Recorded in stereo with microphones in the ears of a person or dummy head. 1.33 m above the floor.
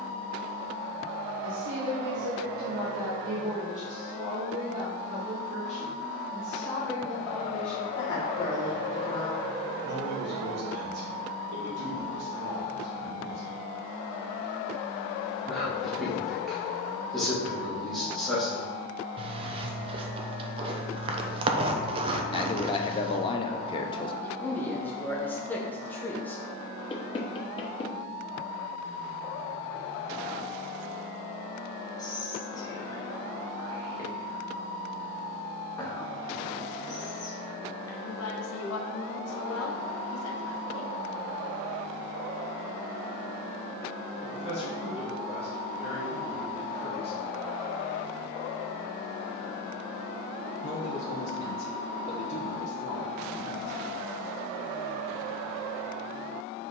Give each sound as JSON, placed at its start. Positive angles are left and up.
{"t": 1.4, "sound": "a woman speaking", "side_deg": -70, "distance_m": 2.5}
{"t": 8.0, "sound": "a woman speaking", "side_deg": 40, "distance_m": 2.5}
{"t": 9.8, "sound": "a man speaking", "side_deg": -60, "distance_m": 2.5}
{"t": 15.4, "sound": "a man speaking", "side_deg": 0, "distance_m": 2.5}
{"t": 19.2, "sound": "a zipper", "side_deg": -30, "distance_m": 0.6}
{"t": 22.3, "sound": "a man speaking", "side_deg": 30, "distance_m": 0.6}
{"t": 24.2, "sound": "a man speaking", "side_deg": 10, "distance_m": 1.0}
{"t": 26.9, "sound": "knocking", "side_deg": 30, "distance_m": 1.0}
{"t": 32.0, "sound": "whispering", "side_deg": 20, "distance_m": 1.6}
{"t": 38.0, "sound": "a woman speaking", "side_deg": 85, "distance_m": 1.3}
{"t": 44.2, "sound": "a man speaking", "side_deg": 30, "distance_m": 2.5}
{"t": 50.6, "sound": "a man speaking", "side_deg": 50, "distance_m": 1.1}